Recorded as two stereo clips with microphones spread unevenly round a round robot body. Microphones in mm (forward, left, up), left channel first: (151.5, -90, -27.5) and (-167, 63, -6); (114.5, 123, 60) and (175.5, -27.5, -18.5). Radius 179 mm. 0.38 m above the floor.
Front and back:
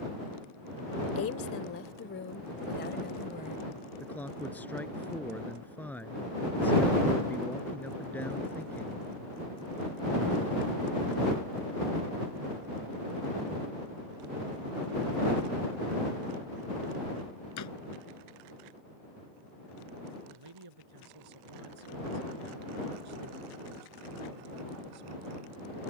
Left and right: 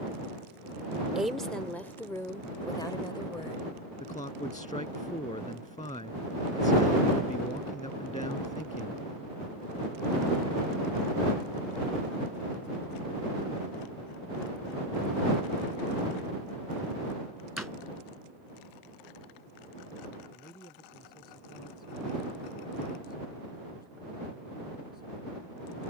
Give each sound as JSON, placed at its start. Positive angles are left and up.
{"t": 1.1, "sound": "a woman speaking", "azimuth_deg": -20}
{"t": 4.0, "sound": "a man speaking", "azimuth_deg": 60}
{"t": 17.6, "sound": "a door slam", "azimuth_deg": 20}
{"t": 20.3, "sound": "a man speaking", "azimuth_deg": 180}